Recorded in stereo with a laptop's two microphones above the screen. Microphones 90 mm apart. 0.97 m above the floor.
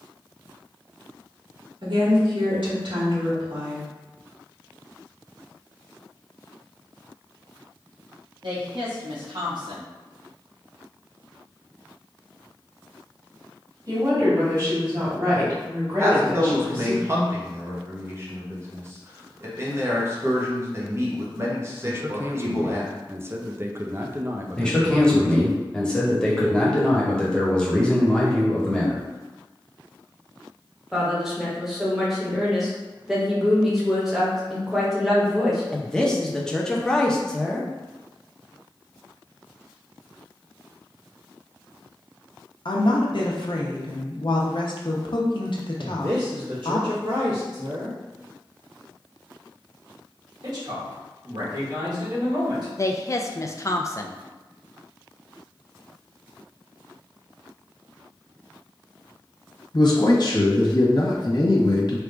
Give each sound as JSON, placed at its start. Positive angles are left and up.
{"t": 1.8, "sound": "a woman speaking", "side_deg": -70, "distance_m": 1.8}
{"t": 8.4, "sound": "a woman speaking", "side_deg": -65, "distance_m": 1.7}
{"t": 13.9, "sound": "a woman speaking", "side_deg": -50, "distance_m": 1.9}
{"t": 16.0, "sound": "a man speaking", "side_deg": -30, "distance_m": 0.9}
{"t": 21.8, "sound": "a man speaking", "side_deg": -25, "distance_m": 0.6}
{"t": 24.6, "sound": "a man speaking", "side_deg": 10, "distance_m": 0.9}
{"t": 30.9, "sound": "a woman speaking", "side_deg": -5, "distance_m": 1.0}
{"t": 35.7, "sound": "a man speaking", "side_deg": 10, "distance_m": 0.9}
{"t": 42.6, "sound": "a woman speaking", "side_deg": 65, "distance_m": 0.9}
{"t": 45.8, "sound": "a man speaking", "side_deg": -70, "distance_m": 1.5}
{"t": 50.4, "sound": "a man speaking", "side_deg": -50, "distance_m": 1.8}
{"t": 52.8, "sound": "a woman speaking", "side_deg": 35, "distance_m": 0.6}
{"t": 59.7, "sound": "a man speaking", "side_deg": 55, "distance_m": 1.4}